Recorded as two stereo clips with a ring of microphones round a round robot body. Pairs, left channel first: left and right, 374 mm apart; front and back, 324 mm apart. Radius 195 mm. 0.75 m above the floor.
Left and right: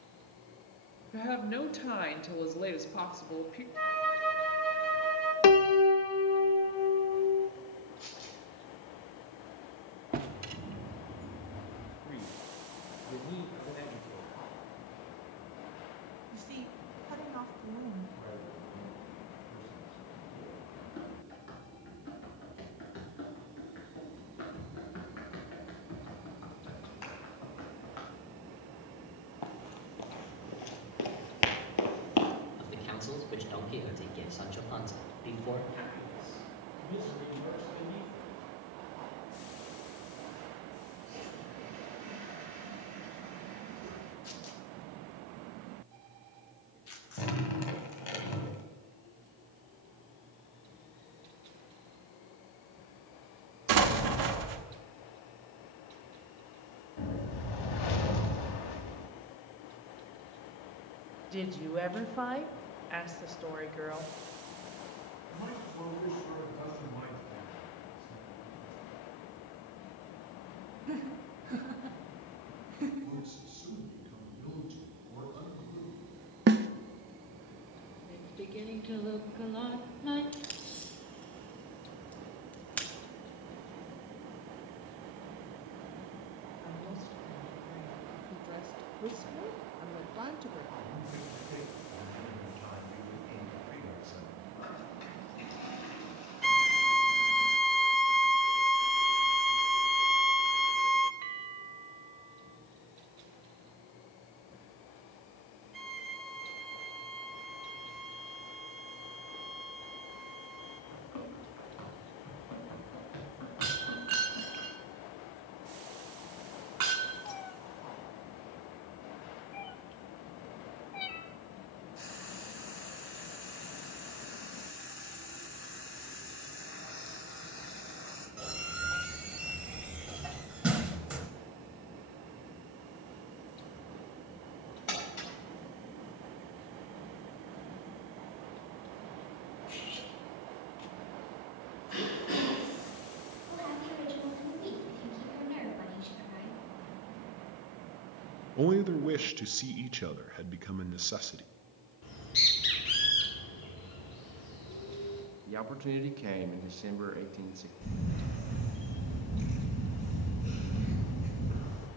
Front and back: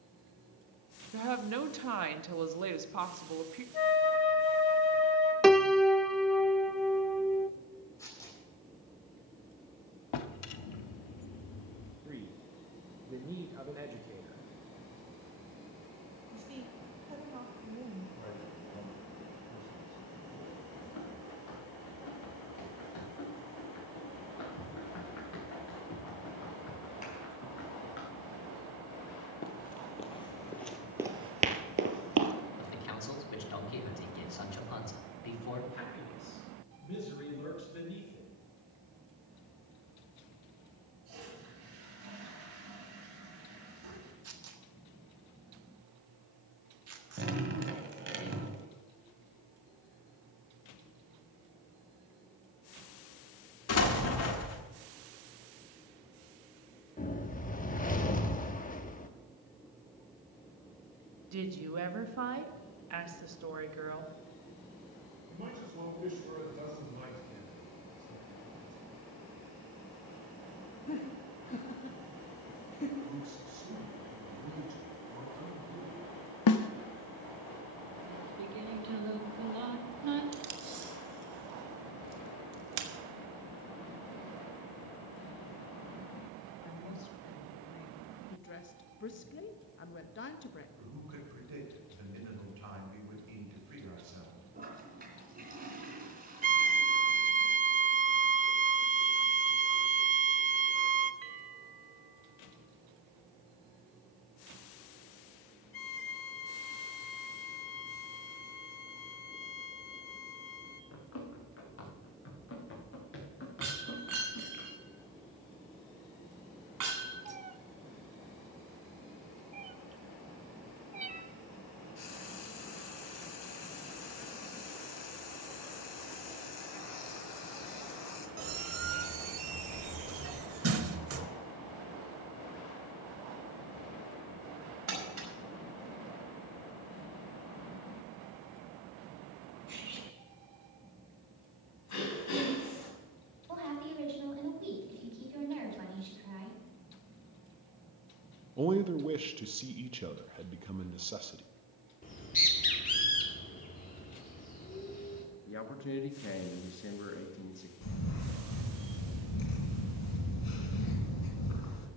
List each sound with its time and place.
1.1 s a woman speaking: 155° left, 1.1 m
3.7 s a flute: 5° left, 1.4 m
5.4 s a piano: 90° left, 0.6 m
8.0 s tearing paper: 80° left, 4 m
10.1 s a drawer: 20° right, 0.7 m
12.1 s a man speaking: 110° left, 1.2 m
16.3 s a woman speaking: 110° right, 1.2 m
18.2 s a man speaking: 60° left, 6.5 m
20.8 s running footsteps: 25° left, 7 m; by 28.0 s 55° left, 4 m
27.0 s a clap: 65° left, 4.5 m
29.4 s running footsteps: 60° left, 1.8 m; by 32.3 s 145° left, 1.4 m
32.6 s a man speaking: 15° left, 2 m
35.7 s a man speaking: 65° left, 7.5 m
41.1 s a toilet flushing: 160° right, 6 m
44.2 s tearing paper: 140° left, 1.8 m
47.2 s dripping: 125° left, 2 m
53.7 s an explosion: 50° right, 1.2 m
57.0 s a whoosh: 65° left, 1.0 m
61.3 s a woman speaking: straight behind, 1.3 m
65.3 s a man speaking: 115° left, 4.5 m
70.9 s laughter: 45° right, 1.1 m
73.0 s a man speaking: 165° right, 6 m
76.5 s a snare drum: 30° right, 0.5 m
78.1 s singing: straight behind, 1.6 m
80.3 s tape being pulled: 175° left, 1.4 m
86.6 s a woman speaking: 5° left, 2.5 m
88.3 s a woman speaking: 20° right, 0.8 m
90.8 s a man speaking: 145° right, 4 m
94.5 s a toilet flushing: 115° left, 3.5 m
96.4 s a violin: straight behind, 0.5 m
101.2 s a bell: 125° right, 1.6 m
105.7 s a violin: straight ahead, 0.9 m
110.9 s running footsteps: 45° left, 3.5 m; by 114.6 s 55° left, 5 m
113.6 s breaking glass: 130° right, 3 m
117.2 s a cat meowing: 110° left, 0.7 m
122.0 s frying: 30° left, 2.0 m
128.4 s a squeak: 175° right, 0.6 m
134.9 s crumpling: 135° left, 5.5 m
139.7 s cutlery clinking: 125° left, 3.5 m
141.9 s throat clearing: 35° left, 5 m
143.5 s a woman speaking: 160° right, 6 m
148.6 s a man speaking: 120° right, 0.6 m
152.0 s a bird: 65° left, 2.5 m
155.5 s a man speaking: 50° right, 1.0 m
157.8 s a camera shutter: 20° left, 2.5 m